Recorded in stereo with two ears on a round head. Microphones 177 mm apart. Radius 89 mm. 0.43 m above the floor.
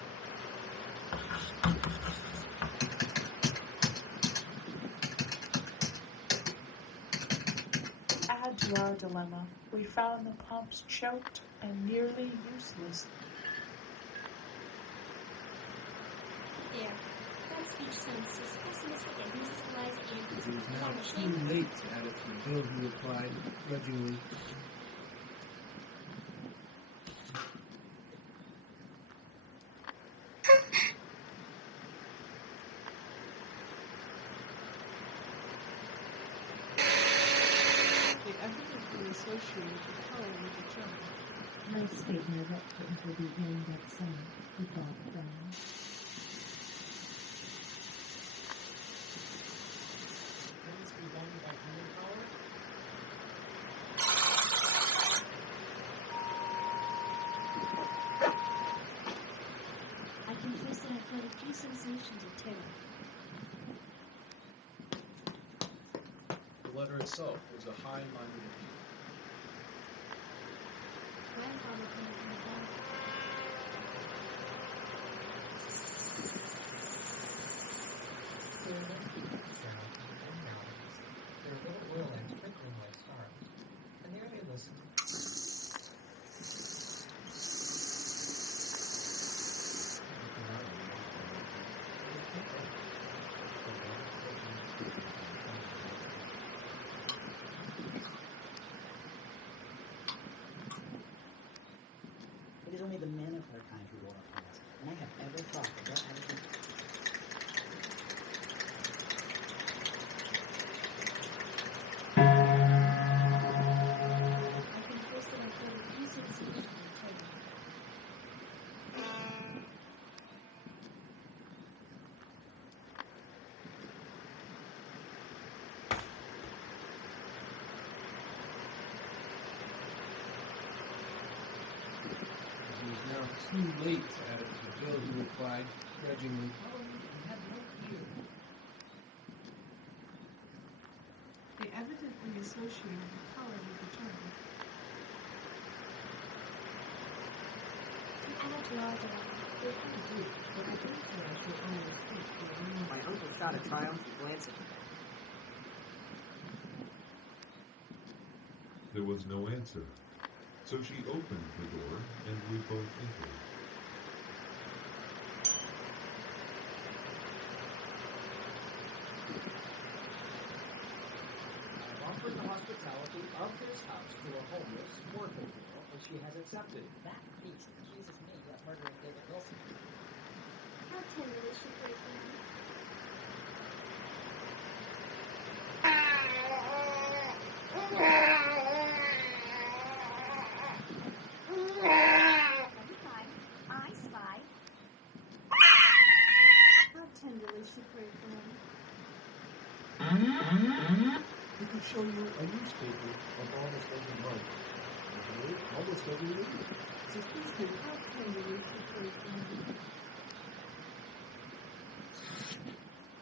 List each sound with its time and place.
1.1 s writing: 65° left (ahead or behind), 1.1 m
2.8 s typing on a keyboard: 20° left (ahead or behind), 3 m
8.1 s a woman speaking: 15° left (ahead or behind), 1.2 m
13.2 s a clink: 45° right (ahead or behind), 0.6 m
16.6 s a woman speaking: 30° right (ahead or behind), 1.4 m
20.3 s a man speaking: 15° left (ahead or behind), 3.5 m
24.3 s a splash: 25° right (ahead or behind), 1.7 m
27.3 s a pop: 70° left (ahead or behind), 0.5 m
30.4 s a gasp: 45° right (ahead or behind), 0.5 m
36.8 s a drill: 50° right (ahead or behind), 0.5 m
38.2 s a woman speaking: centre (ahead or behind), 0.8 m
41.7 s a woman speaking: 35° left (ahead or behind), 3 m
45.5 s a hiss: 35° left (ahead or behind), 2.5 m
50.6 s a man speaking: 40° right (ahead or behind), 1.0 m
54.0 s a buzzer: 85° right, 1.0 m
56.1 s a flute: 5° left (ahead or behind), 3 m
57.8 s a zipper: 20° left (ahead or behind), 0.7 m
60.3 s a woman speaking: 35° left (ahead or behind), 1.3 m
64.9 s running footsteps: 40° left (ahead or behind), 0.5 m; by 67.5 s 20° left (ahead or behind), 2 m
66.7 s a man speaking: centre (ahead or behind), 1.9 m
71.3 s a woman speaking: 25° right (ahead or behind), 0.9 m
72.8 s a trumpet: 25° left (ahead or behind), 1.4 m
75.6 s a rattle: 25° left (ahead or behind), 2.5 m
78.6 s a man speaking: 40° right (ahead or behind), 2 m
85.0 s a running tap: 20° right (ahead or behind), 0.5 m
90.1 s a man speaking: 30° left (ahead or behind), 1.9 m
97.1 s chewing: 10° left (ahead or behind), 3 m
102.7 s a man speaking: 40° left (ahead or behind), 0.9 m
105.4 s a finger snap: 20° left (ahead or behind), 3 m
112.2 s a piano: 55° left (ahead or behind), 1.4 m
114.7 s a woman speaking: 45° right (ahead or behind), 1.7 m
118.9 s a violin: 20° left (ahead or behind), 3 m
125.9 s a door slam: 35° left (ahead or behind), 0.8 m
132.7 s a man speaking: 20° left (ahead or behind), 2 m
136.6 s a man speaking: 10° left (ahead or behind), 3.5 m
141.6 s a woman speaking: centre (ahead or behind), 4 m
148.2 s a woman speaking: 35° left (ahead or behind), 1.7 m
149.8 s a woman speaking: 10° right (ahead or behind), 3 m
152.9 s a man speaking: 15° left (ahead or behind), 0.8 m
158.9 s a man speaking: 35° left (ahead or behind), 1.6 m
165.4 s a bell: 35° right (ahead or behind), 1.9 m
171.8 s a man speaking: 25° right (ahead or behind), 1.1 m
177.0 s a man speaking: 30° left (ahead or behind), 1.7 m
180.9 s a woman speaking: 25° left (ahead or behind), 1.5 m
185.8 s a baby crying: 20° right (ahead or behind), 0.8 m
192.8 s a woman speaking: 15° left (ahead or behind), 0.8 m
195.5 s a scream: 15° right (ahead or behind), 0.8 m
196.9 s a woman speaking: 15° right (ahead or behind), 0.8 m
200.0 s an alarm: centre (ahead or behind), 1.5 m
201.6 s a man speaking: 15° right (ahead or behind), 1.2 m
207.8 s a woman speaking: 10° left (ahead or behind), 1.2 m
212.1 s tearing paper: 5° left (ahead or behind), 3.5 m